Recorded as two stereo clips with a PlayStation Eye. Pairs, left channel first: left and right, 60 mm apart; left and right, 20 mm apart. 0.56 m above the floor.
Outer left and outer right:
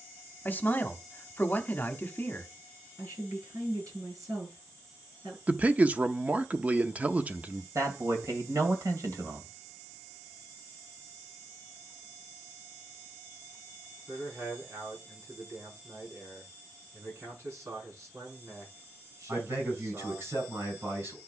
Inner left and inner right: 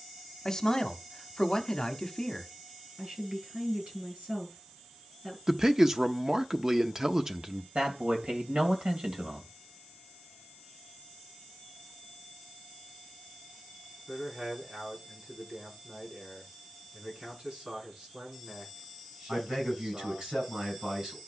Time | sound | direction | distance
0.5 | a man speaking | 30° left (ahead or behind) | 1.1 m
3.0 | a woman speaking | 80° right | 7.5 m
5.5 | a man speaking | 25° right (ahead or behind) | 0.7 m
7.8 | a man speaking | 60° right (ahead or behind) | 2.5 m
14.1 | a man speaking | 60° right (ahead or behind) | 7 m
19.3 | a man speaking | 45° right (ahead or behind) | 5.5 m